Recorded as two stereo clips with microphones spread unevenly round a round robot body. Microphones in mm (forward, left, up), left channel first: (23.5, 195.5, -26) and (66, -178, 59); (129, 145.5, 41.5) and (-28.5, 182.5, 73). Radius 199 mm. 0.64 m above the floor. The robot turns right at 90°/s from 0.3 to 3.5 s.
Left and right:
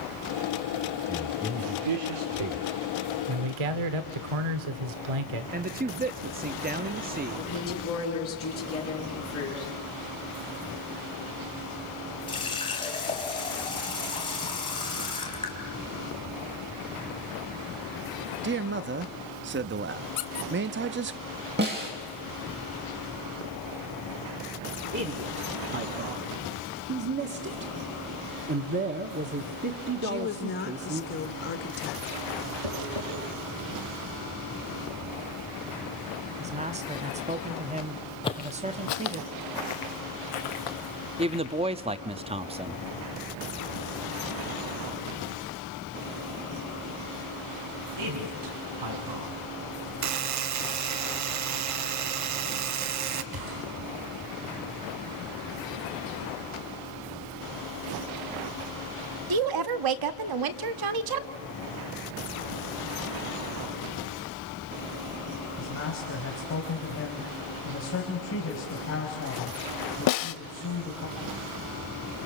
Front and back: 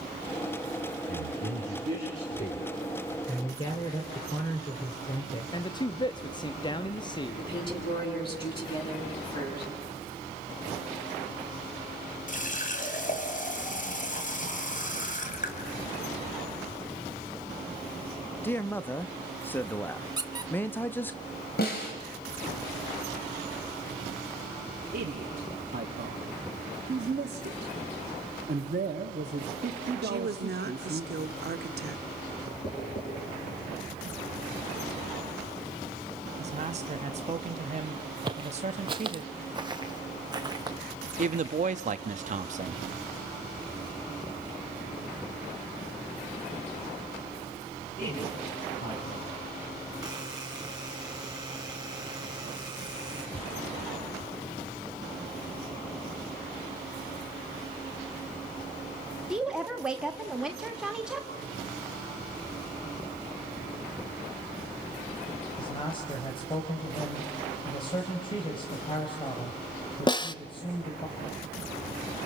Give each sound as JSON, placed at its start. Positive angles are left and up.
{"t": 1.1, "sound": "a man speaking", "azimuth_deg": 170, "distance_m": 2.0}
{"t": 3.3, "sound": "a man speaking", "azimuth_deg": -105, "distance_m": 1.7}
{"t": 5.5, "sound": "a man speaking", "azimuth_deg": -10, "distance_m": 0.8}
{"t": 7.4, "sound": "a woman speaking", "azimuth_deg": 45, "distance_m": 9.5}
{"t": 12.3, "sound": "a running tap", "azimuth_deg": 20, "distance_m": 3.5}
{"t": 18.4, "sound": "a man speaking", "azimuth_deg": -30, "distance_m": 0.6}
{"t": 20.2, "sound": "a squeak", "azimuth_deg": 105, "distance_m": 1.7}
{"t": 21.6, "sound": "a snare drum", "azimuth_deg": -20, "distance_m": 4.5}
{"t": 24.9, "sound": "a man speaking", "azimuth_deg": -150, "distance_m": 1.3}
{"t": 30.0, "sound": "a woman speaking", "azimuth_deg": 155, "distance_m": 1.6}
{"t": 32.6, "sound": "tapping", "azimuth_deg": -75, "distance_m": 6.0}
{"t": 36.4, "sound": "a man speaking", "azimuth_deg": -165, "distance_m": 1.2}
{"t": 38.2, "sound": "footsteps", "azimuth_deg": -175, "distance_m": 0.7}
{"t": 41.2, "sound": "a woman speaking", "azimuth_deg": -165, "distance_m": 0.6}
{"t": 48.0, "sound": "a man speaking", "azimuth_deg": -60, "distance_m": 7.0}
{"t": 50.0, "sound": "a buzzer", "azimuth_deg": -120, "distance_m": 0.9}
{"t": 53.3, "sound": "a gunshot", "azimuth_deg": -85, "distance_m": 4.5}
{"t": 59.3, "sound": "a woman speaking", "azimuth_deg": -95, "distance_m": 1.1}
{"t": 65.6, "sound": "a man speaking", "azimuth_deg": 45, "distance_m": 4.0}
{"t": 70.1, "sound": "a snare drum", "azimuth_deg": 55, "distance_m": 0.8}